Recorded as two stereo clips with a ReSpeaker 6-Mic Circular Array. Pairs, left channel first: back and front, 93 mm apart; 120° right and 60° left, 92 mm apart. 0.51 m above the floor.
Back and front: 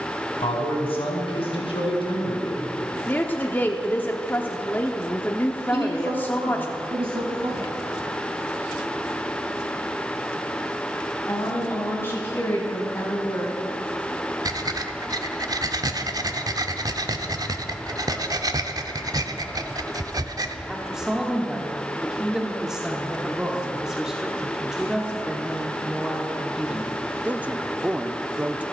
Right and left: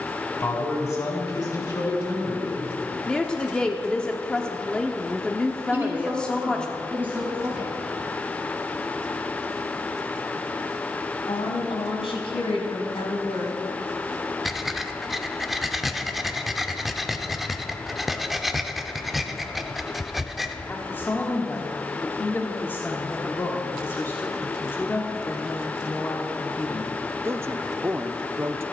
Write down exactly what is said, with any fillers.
Father and son kissed each other tenderly. Near to the gate that is at present laden with a new felony of so much After Solomon died, the kingdom of his son Rehoboam was restricted to Judah and more Edom. Children born grow to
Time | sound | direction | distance
0.4 | a man speaking | 175° right | 4 m
3.1 | a woman speaking | straight behind | 0.9 m
5.7 | a woman speaking | 10° right | 4.5 m
11.3 | a woman speaking | 115° right | 4 m
14.4 | breathing | 25° right | 0.8 m
20.7 | a woman speaking | 75° right | 1.3 m
27.2 | a man speaking | 55° left | 0.7 m